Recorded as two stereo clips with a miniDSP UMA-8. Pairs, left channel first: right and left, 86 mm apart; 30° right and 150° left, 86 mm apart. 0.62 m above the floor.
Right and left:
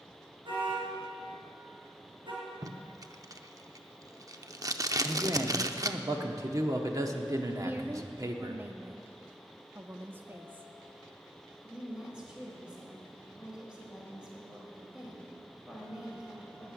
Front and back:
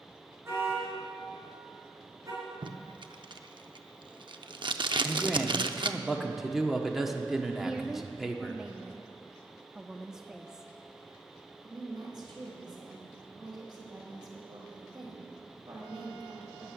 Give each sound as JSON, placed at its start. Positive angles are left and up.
{"t": 0.5, "sound": "a car horn", "azimuth_deg": 90, "distance_m": 5.0}
{"t": 2.6, "sound": "tape being pulled", "azimuth_deg": 135, "distance_m": 0.6}
{"t": 5.0, "sound": "a man speaking", "azimuth_deg": 65, "distance_m": 1.1}
{"t": 7.6, "sound": "a woman speaking", "azimuth_deg": 75, "distance_m": 0.6}
{"t": 11.6, "sound": "a woman speaking", "azimuth_deg": 170, "distance_m": 3.5}